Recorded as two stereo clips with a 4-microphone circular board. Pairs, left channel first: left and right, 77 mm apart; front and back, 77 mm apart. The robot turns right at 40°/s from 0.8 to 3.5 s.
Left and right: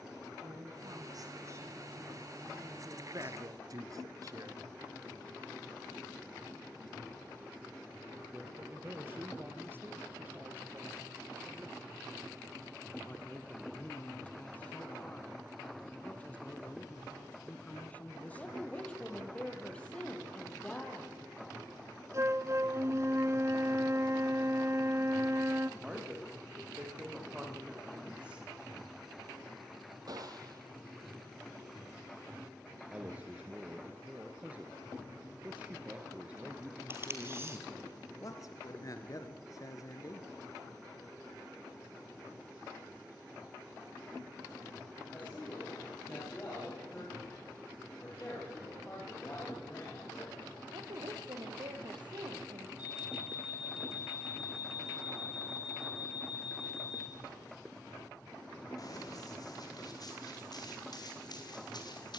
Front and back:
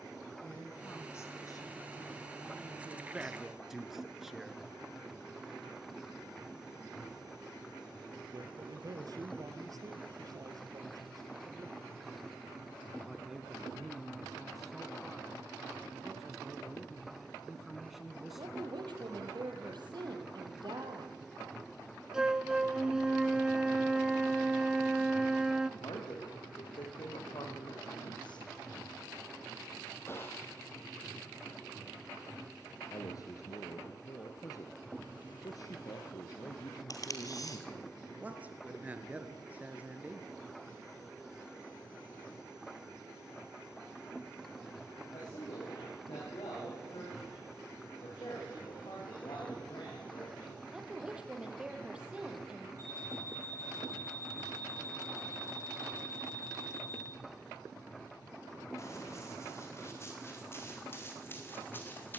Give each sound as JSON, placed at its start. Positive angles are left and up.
{"t": 0.4, "sound": "a woman speaking", "azimuth_deg": -70, "distance_m": 6.0}
{"t": 3.1, "sound": "a man speaking", "azimuth_deg": -115, "distance_m": 1.7}
{"t": 8.3, "sound": "a man speaking", "azimuth_deg": -150, "distance_m": 3.0}
{"t": 13.0, "sound": "a man speaking", "azimuth_deg": 100, "distance_m": 1.7}
{"t": 18.4, "sound": "a woman speaking", "azimuth_deg": 165, "distance_m": 4.5}
{"t": 22.1, "sound": "a flute", "azimuth_deg": -105, "distance_m": 0.8}
{"t": 25.8, "sound": "a woman speaking", "azimuth_deg": -15, "distance_m": 6.5}
{"t": 30.1, "sound": "a gunshot", "azimuth_deg": -55, "distance_m": 3.0}
{"t": 32.9, "sound": "a man speaking", "azimuth_deg": -25, "distance_m": 2.0}
{"t": 36.9, "sound": "tape being pulled", "azimuth_deg": -35, "distance_m": 3.0}
{"t": 38.2, "sound": "a man speaking", "azimuth_deg": 115, "distance_m": 2.5}
{"t": 45.1, "sound": "a man speaking", "azimuth_deg": 20, "distance_m": 8.5}
{"t": 50.7, "sound": "a woman speaking", "azimuth_deg": -105, "distance_m": 4.0}
{"t": 52.8, "sound": "an alarm clock", "azimuth_deg": 60, "distance_m": 4.0}
{"t": 58.8, "sound": "running footsteps", "azimuth_deg": 50, "distance_m": 7.5}